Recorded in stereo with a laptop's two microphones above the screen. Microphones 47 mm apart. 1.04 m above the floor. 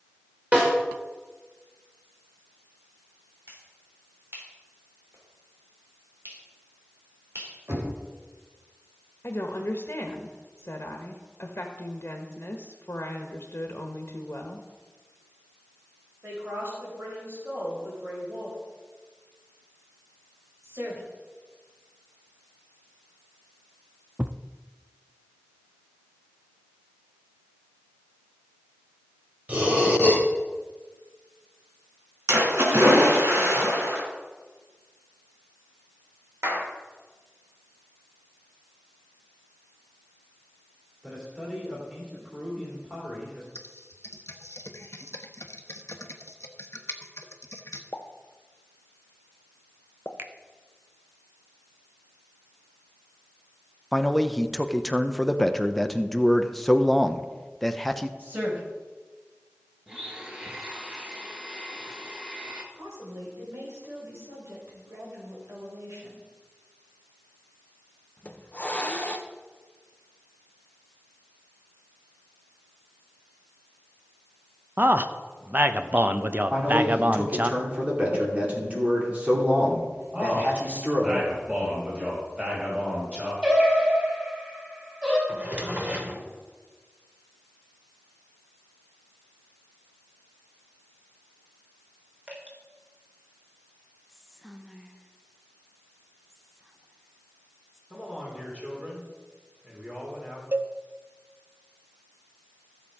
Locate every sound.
0.5 s a snare drum: 30° right (ahead or behind), 5 m
3.5 s a finger snap: 70° right (ahead or behind), 3.5 m
7.7 s knocking: 85° right, 3.5 m
9.2 s a woman speaking: 60° left (ahead or behind), 1.4 m
16.2 s a woman speaking: 50° right (ahead or behind), 5 m
20.6 s a woman speaking: 75° right (ahead or behind), 5 m
24.2 s a thud: 25° right (ahead or behind), 0.5 m
29.5 s breathing: 30° right (ahead or behind), 1.8 m
32.3 s a splash: 70° right (ahead or behind), 3.5 m
36.4 s a clap: 85° right, 3 m
41.0 s a man speaking: 15° right (ahead or behind), 3 m
43.5 s typing on a keyboard: 80° left, 1.1 m
47.9 s a pop: 45° left (ahead or behind), 0.9 m
50.2 s a finger snap: 50° right (ahead or behind), 0.7 m
53.9 s a man speaking: 5° left (ahead or behind), 0.6 m
58.2 s a woman speaking: 45° right (ahead or behind), 5 m
59.9 s a blender: 20° right (ahead or behind), 2.5 m
62.7 s a woman speaking: 85° right, 5 m
68.2 s a hiss: 30° left (ahead or behind), 0.9 m
74.8 s a man speaking: 40° right (ahead or behind), 0.8 m
76.5 s a man speaking: 30° right (ahead or behind), 2.5 m
80.1 s a man speaking: 30° right (ahead or behind), 5.5 m
83.4 s singing: 25° right (ahead or behind), 5 m
85.3 s a drawer: 35° right (ahead or behind), 2.5 m
92.3 s dripping: 35° right (ahead or behind), 3.5 m
94.1 s whispering: 10° right (ahead or behind), 0.9 m
97.9 s a man speaking: 30° right (ahead or behind), 3.5 m
100.5 s a cowbell: 45° right (ahead or behind), 0.5 m